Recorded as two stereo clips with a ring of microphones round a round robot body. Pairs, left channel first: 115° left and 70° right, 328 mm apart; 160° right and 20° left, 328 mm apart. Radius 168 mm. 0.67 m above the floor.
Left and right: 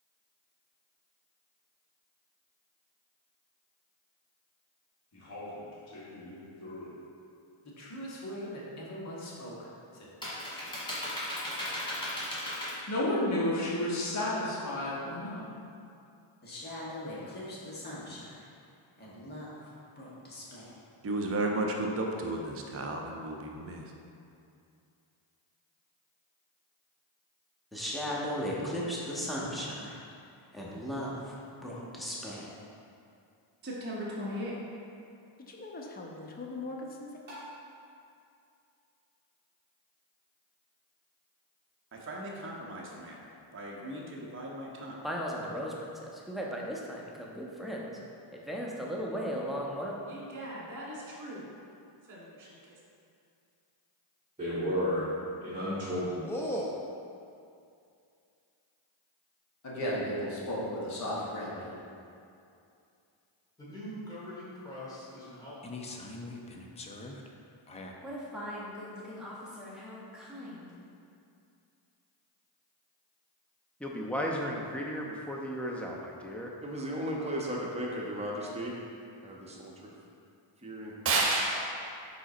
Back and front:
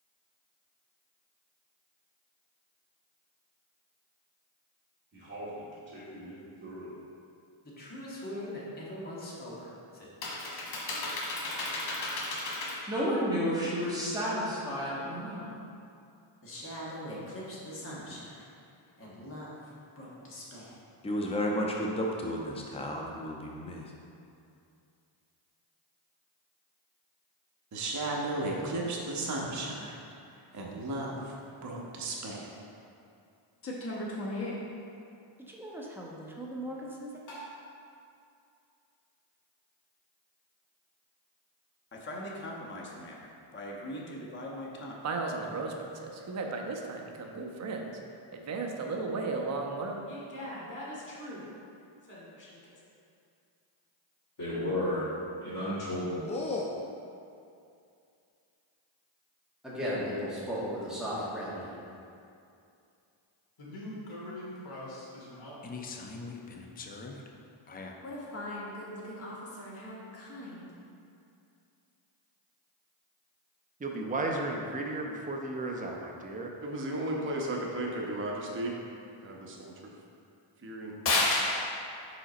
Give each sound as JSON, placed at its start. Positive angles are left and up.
{"t": 5.1, "sound": "a man speaking", "azimuth_deg": 75, "distance_m": 2.0}
{"t": 7.6, "sound": "a man speaking", "azimuth_deg": 145, "distance_m": 1.3}
{"t": 10.2, "sound": "typing on a keyboard", "azimuth_deg": -170, "distance_m": 1.2}
{"t": 12.9, "sound": "a woman speaking", "azimuth_deg": 100, "distance_m": 1.2}
{"t": 16.4, "sound": "a woman speaking", "azimuth_deg": 165, "distance_m": 1.4}
{"t": 21.0, "sound": "a man speaking", "azimuth_deg": -90, "distance_m": 0.6}
{"t": 27.7, "sound": "a woman speaking", "azimuth_deg": 25, "distance_m": 0.9}
{"t": 33.6, "sound": "a woman speaking", "azimuth_deg": -120, "distance_m": 0.9}
{"t": 35.4, "sound": "a woman speaking", "azimuth_deg": 100, "distance_m": 0.6}
{"t": 37.3, "sound": "tapping", "azimuth_deg": -125, "distance_m": 1.5}
{"t": 41.9, "sound": "a man speaking", "azimuth_deg": -110, "distance_m": 0.9}
{"t": 45.0, "sound": "a man speaking", "azimuth_deg": 20, "distance_m": 0.6}
{"t": 50.1, "sound": "a woman speaking", "azimuth_deg": -100, "distance_m": 1.6}
{"t": 54.4, "sound": "a man speaking", "azimuth_deg": -140, "distance_m": 2.0}
{"t": 56.2, "sound": "a man speaking", "azimuth_deg": 180, "distance_m": 0.5}
{"t": 59.6, "sound": "a man speaking", "azimuth_deg": 110, "distance_m": 1.4}
{"t": 63.6, "sound": "a man speaking", "azimuth_deg": -170, "distance_m": 1.9}
{"t": 65.6, "sound": "a man speaking", "azimuth_deg": 165, "distance_m": 0.5}
{"t": 68.0, "sound": "a woman speaking", "azimuth_deg": -155, "distance_m": 1.3}
{"t": 73.8, "sound": "a man speaking", "azimuth_deg": 30, "distance_m": 0.5}
{"t": 76.6, "sound": "a man speaking", "azimuth_deg": -5, "distance_m": 0.8}
{"t": 81.0, "sound": "a gunshot", "azimuth_deg": -110, "distance_m": 0.6}